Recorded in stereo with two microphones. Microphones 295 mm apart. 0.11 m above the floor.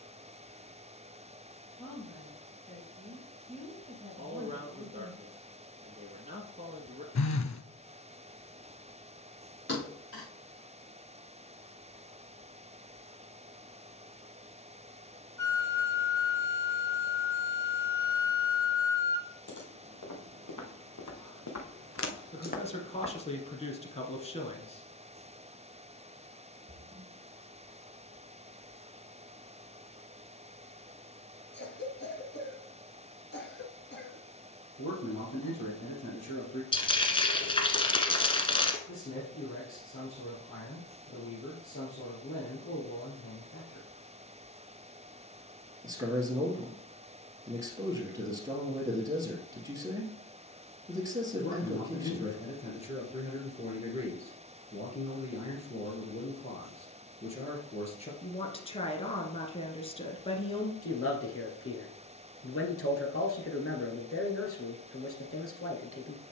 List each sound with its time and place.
1.8 s a woman speaking: 5° left (ahead or behind), 2.5 m
4.2 s a man speaking: 25° right (ahead or behind), 1.1 m
7.2 s a phone buzzing: 65° left (ahead or behind), 0.6 m
9.7 s a thud: 45° left (ahead or behind), 4.5 m
15.4 s a flute: 75° left (ahead or behind), 4.5 m
19.5 s footsteps: 75° left (ahead or behind), 3 m; by 23.2 s 10° left (ahead or behind), 1.9 m
22.3 s a man speaking: 20° left (ahead or behind), 1.5 m
26.7 s a splash: 30° right (ahead or behind), 1.9 m
31.5 s a cough: 40° left (ahead or behind), 1.9 m
34.8 s a man speaking: 60° left (ahead or behind), 3.5 m
36.7 s frying: 20° left (ahead or behind), 1.0 m
38.9 s a man speaking: 50° left (ahead or behind), 2.5 m
45.8 s a man speaking: 10° right (ahead or behind), 2.0 m
51.4 s a man speaking: 20° left (ahead or behind), 2 m
58.2 s a woman speaking: 20° left (ahead or behind), 1.3 m
60.8 s a man speaking: 50° left (ahead or behind), 2.0 m